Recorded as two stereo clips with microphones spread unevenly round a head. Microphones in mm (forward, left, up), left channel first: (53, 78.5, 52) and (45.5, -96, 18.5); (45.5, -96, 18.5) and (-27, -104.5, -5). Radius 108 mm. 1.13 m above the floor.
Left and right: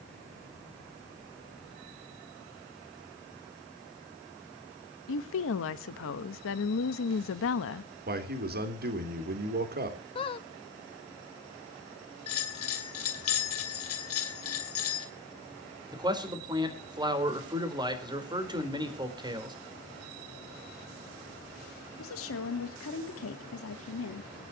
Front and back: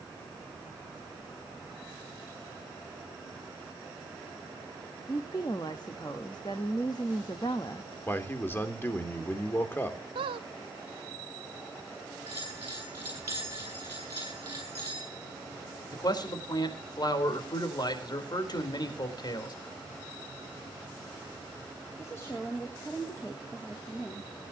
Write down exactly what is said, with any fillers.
You feel, I suppose, that in losing Isabella... Why, he was undoing you when you woke up. The quest of the plant, flower, or fruit of life is referred to in many folk tales. Missus Sherwin was cutting the cake as I came in.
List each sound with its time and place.
5.1 s a woman speaking: 80° left, 1.2 m
8.1 s a man speaking: 60° right, 3 m
10.2 s a squeak: 155° left, 0.6 m
12.3 s a bell: 105° left, 2.5 m
15.9 s a man speaking: 25° right, 4 m
22.0 s a woman speaking: 85° left, 2.5 m